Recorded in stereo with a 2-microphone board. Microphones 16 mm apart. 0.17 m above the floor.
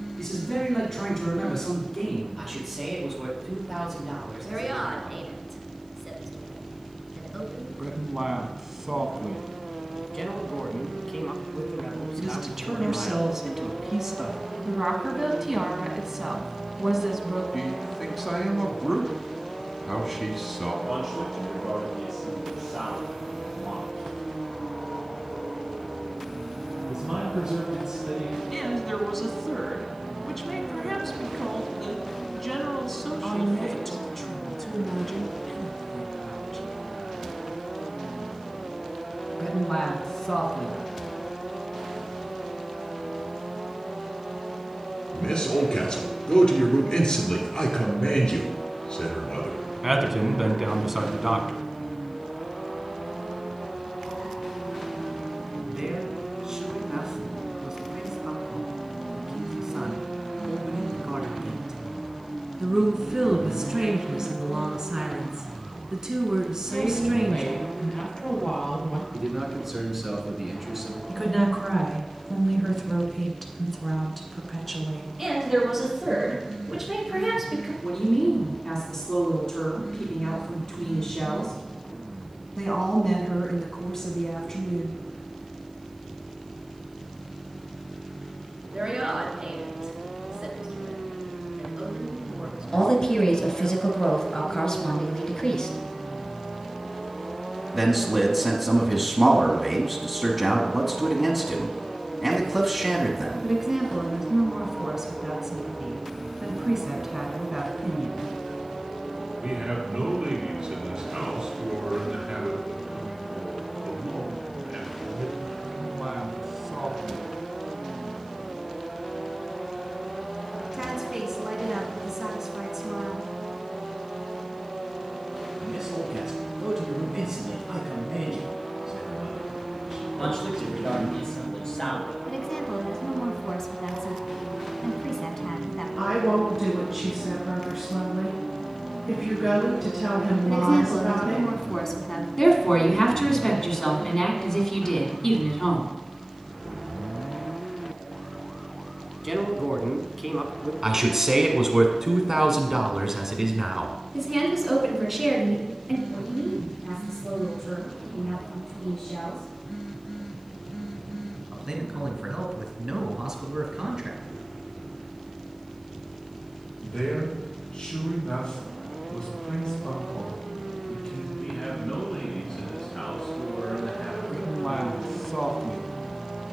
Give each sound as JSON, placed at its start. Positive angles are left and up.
{"t": 0.2, "sound": "a man speaking", "side_deg": 30, "distance_m": 1.8}
{"t": 2.4, "sound": "a man speaking", "side_deg": 10, "distance_m": 4.5}
{"t": 4.5, "sound": "a woman speaking", "side_deg": -5, "distance_m": 1.3}
{"t": 7.8, "sound": "a man speaking", "side_deg": -20, "distance_m": 1.0}
{"t": 10.1, "sound": "a man speaking", "side_deg": 25, "distance_m": 1.1}
{"t": 12.2, "sound": "a man speaking", "side_deg": -25, "distance_m": 1.1}
{"t": 14.7, "sound": "a woman speaking", "side_deg": -20, "distance_m": 1.2}
{"t": 17.5, "sound": "a man speaking", "side_deg": 0, "distance_m": 1.2}
{"t": 20.8, "sound": "a man speaking", "side_deg": 10, "distance_m": 4.5}
{"t": 26.9, "sound": "a man speaking", "side_deg": -25, "distance_m": 1.9}
{"t": 28.5, "sound": "a woman speaking", "side_deg": 10, "distance_m": 1.1}
{"t": 33.2, "sound": "a woman speaking", "side_deg": 15, "distance_m": 1.1}
{"t": 39.4, "sound": "a man speaking", "side_deg": 35, "distance_m": 1.7}
{"t": 45.1, "sound": "a man speaking", "side_deg": 60, "distance_m": 2.5}
{"t": 49.8, "sound": "a man speaking", "side_deg": -15, "distance_m": 1.1}
{"t": 55.6, "sound": "a man speaking", "side_deg": -35, "distance_m": 1.4}
{"t": 62.6, "sound": "a woman speaking", "side_deg": -40, "distance_m": 1.5}
{"t": 66.5, "sound": "a woman speaking", "side_deg": 60, "distance_m": 3.5}
{"t": 69.1, "sound": "a man speaking", "side_deg": -10, "distance_m": 2.5}
{"t": 71.1, "sound": "a woman speaking", "side_deg": 10, "distance_m": 2.0}
{"t": 75.2, "sound": "a woman speaking", "side_deg": -10, "distance_m": 4.0}
{"t": 77.8, "sound": "a woman speaking", "side_deg": 40, "distance_m": 1.8}
{"t": 82.6, "sound": "a woman speaking", "side_deg": 25, "distance_m": 1.2}
{"t": 88.7, "sound": "a woman speaking", "side_deg": -55, "distance_m": 2.5}
{"t": 92.7, "sound": "a woman speaking", "side_deg": 40, "distance_m": 1.9}
{"t": 97.7, "sound": "a man speaking", "side_deg": -5, "distance_m": 1.1}
{"t": 103.4, "sound": "a woman speaking", "side_deg": -20, "distance_m": 1.6}
{"t": 109.4, "sound": "a man speaking", "side_deg": -60, "distance_m": 3.0}
{"t": 115.6, "sound": "a man speaking", "side_deg": -10, "distance_m": 1.6}
{"t": 120.7, "sound": "a woman speaking", "side_deg": -25, "distance_m": 1.9}
{"t": 125.6, "sound": "a man speaking", "side_deg": -20, "distance_m": 1.5}
{"t": 130.2, "sound": "a man speaking", "side_deg": 40, "distance_m": 3.0}
{"t": 132.3, "sound": "a woman speaking", "side_deg": 25, "distance_m": 1.2}
{"t": 136.0, "sound": "a woman speaking", "side_deg": -5, "distance_m": 2.5}
{"t": 140.4, "sound": "a woman speaking", "side_deg": 20, "distance_m": 1.4}
{"t": 142.4, "sound": "a woman speaking", "side_deg": 30, "distance_m": 1.8}
{"t": 149.2, "sound": "a man speaking", "side_deg": 0, "distance_m": 1.2}
{"t": 150.8, "sound": "a man speaking", "side_deg": -25, "distance_m": 1.4}
{"t": 154.1, "sound": "a woman speaking", "side_deg": -10, "distance_m": 2.0}
{"t": 156.1, "sound": "a woman speaking", "side_deg": 25, "distance_m": 3.5}
{"t": 161.5, "sound": "a man speaking", "side_deg": -40, "distance_m": 1.8}
{"t": 166.8, "sound": "a man speaking", "side_deg": 65, "distance_m": 4.0}
{"t": 171.4, "sound": "a man speaking", "side_deg": 45, "distance_m": 2.0}
{"t": 174.3, "sound": "a man speaking", "side_deg": 20, "distance_m": 1.1}